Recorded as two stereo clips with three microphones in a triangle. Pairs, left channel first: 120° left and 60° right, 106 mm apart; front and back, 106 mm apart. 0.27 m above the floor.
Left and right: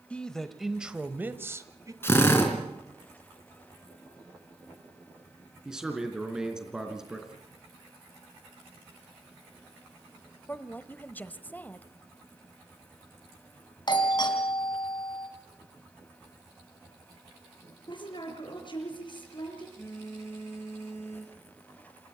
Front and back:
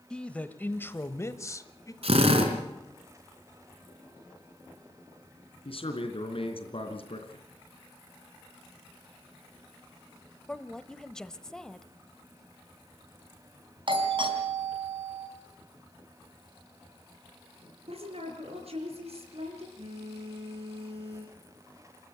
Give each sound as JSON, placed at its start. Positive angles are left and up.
{"t": 0.1, "sound": "a man speaking", "azimuth_deg": 65, "distance_m": 1.2}
{"t": 2.0, "sound": "a drill", "azimuth_deg": -175, "distance_m": 4.0}
{"t": 5.7, "sound": "a man speaking", "azimuth_deg": 25, "distance_m": 3.0}
{"t": 10.5, "sound": "a woman speaking", "azimuth_deg": 75, "distance_m": 1.0}
{"t": 13.9, "sound": "a doorbell", "azimuth_deg": 155, "distance_m": 3.5}
{"t": 17.9, "sound": "a woman speaking", "azimuth_deg": 160, "distance_m": 5.0}
{"t": 19.8, "sound": "a phone buzzing", "azimuth_deg": -170, "distance_m": 5.5}